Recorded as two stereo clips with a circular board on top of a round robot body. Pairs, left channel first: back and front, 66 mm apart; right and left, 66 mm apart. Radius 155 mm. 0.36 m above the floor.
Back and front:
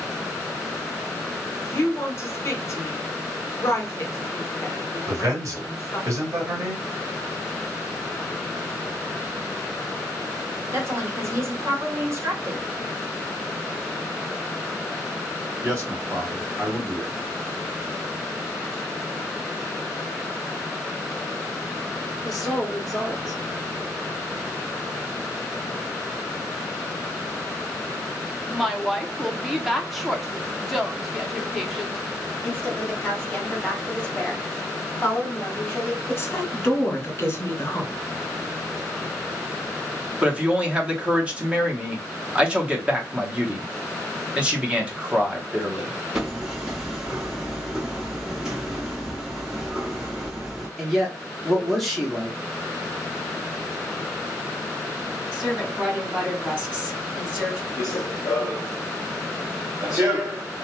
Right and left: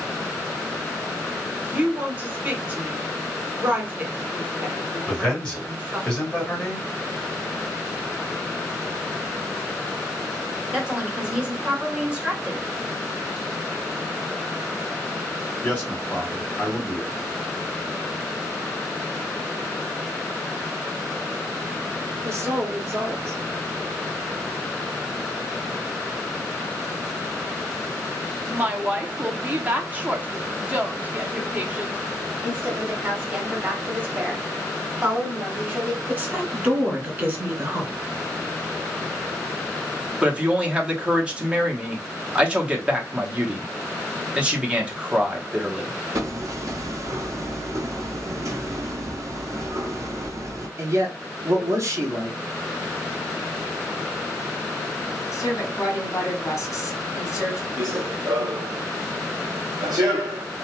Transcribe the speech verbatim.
You want to speak to me? Write it. Vincent? Isn't that her name? That's only because he isn't properly instructed. Yes, my father. I will do it. The soul exalts. My wife will be back shortly. Don't get impatient. Instantly the cows scamper back to the square, following them usually. It's that door that gives me the hump. But if you only have the courage to marry me, I shall get back my beauty. And she began to cry bitterly. And yet, what was she like? The servant brought in buttered rusks and served. Listen, uh, that's him.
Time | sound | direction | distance
1.5 | a woman speaking | 145° left | 1.4 m
5.1 | a man speaking | 20° right | 1.9 m
10.7 | a woman speaking | 20° left | 1.5 m
15.6 | a man speaking | 40° right | 2 m
22.2 | a woman speaking | 85° left | 1.7 m
28.5 | a woman speaking | 85° left | 0.8 m
32.4 | a woman speaking | 125° left | 1.6 m
36.1 | a woman speaking | 140° left | 1.6 m
40.2 | a man speaking | 40° left | 1.1 m
46.1 | hammering | 75° left | 1.2 m
50.8 | a man speaking | 85° left | 1.2 m
55.3 | a woman speaking | 70° right | 1.8 m
57.8 | running footsteps | 150° left | 0.7 m